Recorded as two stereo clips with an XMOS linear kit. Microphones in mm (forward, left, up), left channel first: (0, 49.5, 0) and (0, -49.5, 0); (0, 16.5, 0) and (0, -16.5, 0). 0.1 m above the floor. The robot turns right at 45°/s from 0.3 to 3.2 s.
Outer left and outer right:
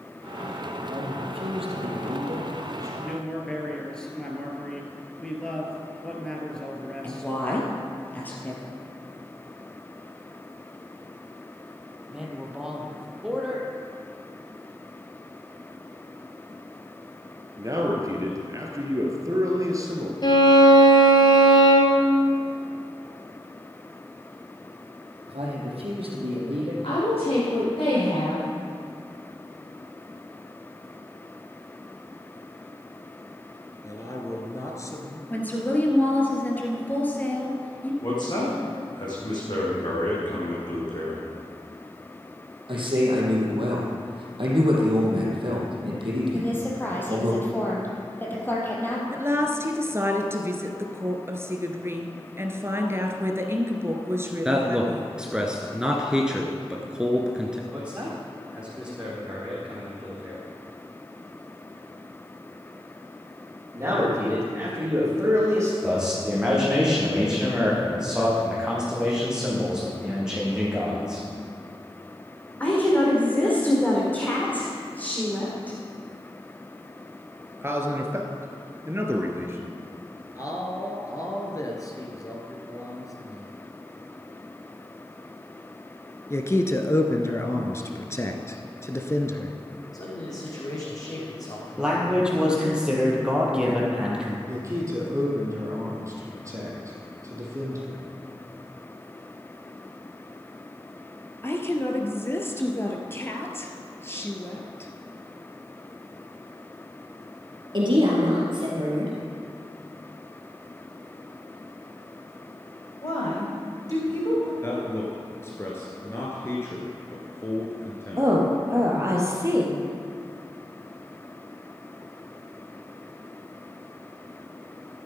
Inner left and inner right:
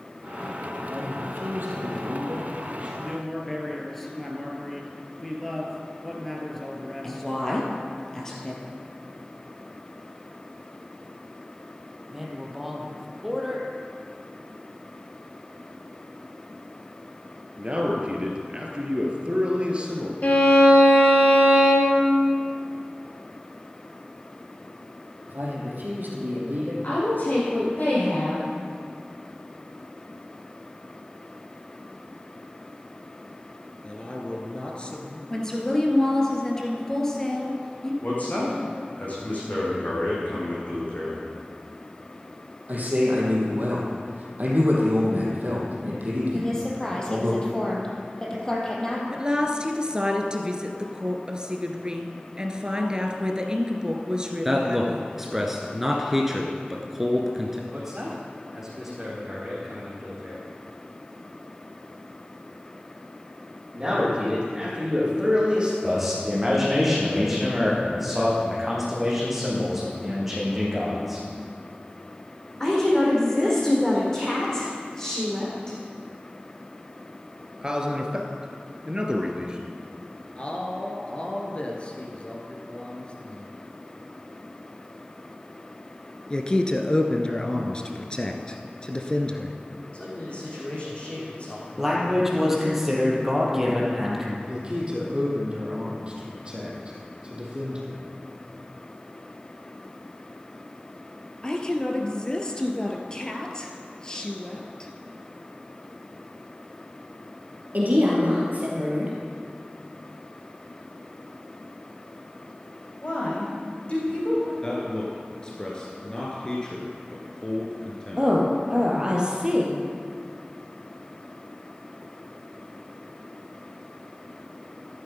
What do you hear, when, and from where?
0.8 s a man speaking: 135° right, 3 m; by 2.9 s 40° right, 3 m
3.0 s a man speaking: centre (ahead or behind), 2 m; by 7.3 s 5° left (ahead or behind), 2 m
7.0 s a woman speaking: 15° left (ahead or behind), 2 m
12.1 s a man speaking: 5° right (ahead or behind), 2.5 m
17.6 s a man speaking: 35° right (ahead or behind), 2 m
20.2 s a violin: 45° left (ahead or behind), 1.7 m
25.3 s a man speaking: 65° right (ahead or behind), 3.5 m
26.8 s a woman speaking: 65° left (ahead or behind), 6 m
33.8 s a man speaking: 30° left (ahead or behind), 1.7 m
35.3 s a woman speaking: 15° left (ahead or behind), 2.5 m
38.0 s a man speaking: 45° left (ahead or behind), 5.5 m
42.7 s a man speaking: 55° right (ahead or behind), 3.5 m
46.3 s a woman speaking: 20° left (ahead or behind), 3 m
49.1 s a woman speaking: 25° right (ahead or behind), 1.4 m
54.5 s a man speaking: 10° right (ahead or behind), 1.2 m
57.7 s a man speaking: 10° right (ahead or behind), 4.5 m
63.7 s a man speaking: 25° right (ahead or behind), 5.5 m
65.8 s a man speaking: 5° right (ahead or behind), 5.5 m
72.6 s a woman speaking: 20° left (ahead or behind), 4.5 m
77.6 s a man speaking: 25° right (ahead or behind), 1.6 m
80.3 s a man speaking: 35° left (ahead or behind), 2.0 m
86.3 s a man speaking: 25° left (ahead or behind), 1.2 m
89.9 s a man speaking: 35° left (ahead or behind), 5.5 m
91.8 s a man speaking: 10° right (ahead or behind), 3 m
94.5 s a man speaking: 30° right (ahead or behind), 3.5 m
101.4 s a woman speaking: 25° left (ahead or behind), 1.6 m
107.7 s a woman speaking: 50° right (ahead or behind), 2.5 m
113.0 s a woman speaking: 35° left (ahead or behind), 5.5 m
114.6 s a man speaking: 25° left (ahead or behind), 1.8 m
118.2 s a woman speaking: 25° right (ahead or behind), 2.5 m